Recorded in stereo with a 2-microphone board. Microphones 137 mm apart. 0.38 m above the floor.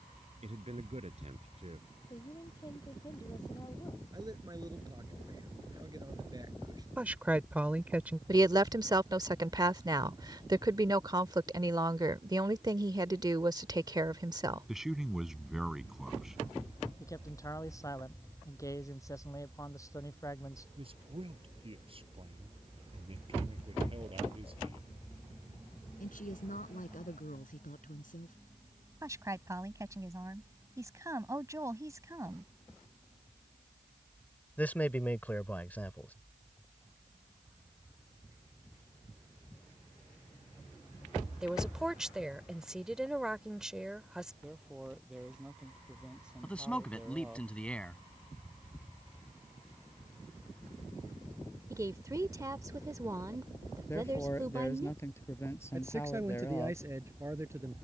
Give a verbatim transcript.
It had been a good attempt to... So you intend to attend to us in our work? I lit my little pocket lamp. I'll get on to bed first. Hush, cried Polly, catching... But he had left himself no second path now. There could be no conflict any longer. The only thing he had to do was to take care of himself. The shooting was very close. He kept entirely silent and gazed incessantly upon the stony fragments. "Miss Grant!" he exclaimed, and then Kenneth held out his hand. "And she is not like other girls," he thought to himself. "Hush," cried Polly, catching his arm. "He's come. Oh, Joel, he's come." This may be made clear by examples. There was a porch there, and seated in a rocking chair, hus- Therefore, there is nothing to prevent some... But the smoke of it thereof. leaped into the air. He gave three taps with his wand. The Therefore, feathers flew by... There is nothing to prevent some... At six I went thereof. to the ice edge farther to the...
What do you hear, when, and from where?
0.4 s a man speaking: 50° right (ahead or behind)
2.1 s a woman speaking: 30° left (ahead or behind)
4.1 s a man speaking: 30° right (ahead or behind)
7.0 s a woman speaking: 10° right (ahead or behind)
8.3 s a woman speaking: 30° right (ahead or behind)
14.7 s a man speaking: 5° right (ahead or behind)
17.0 s a man speaking: 25° left (ahead or behind)
20.8 s a man speaking: 40° right (ahead or behind)
26.0 s a woman speaking: 80° left
29.0 s a woman speaking: 25° right (ahead or behind)
34.6 s a man speaking: 10° left (ahead or behind)
41.4 s a woman speaking: 5° right (ahead or behind)
44.4 s a man speaking: 5° right (ahead or behind)
46.4 s a man speaking: 10° left (ahead or behind)
51.7 s a woman speaking: 25° right (ahead or behind)
53.9 s a man speaking: 20° left (ahead or behind)
55.7 s a man speaking: 20° right (ahead or behind)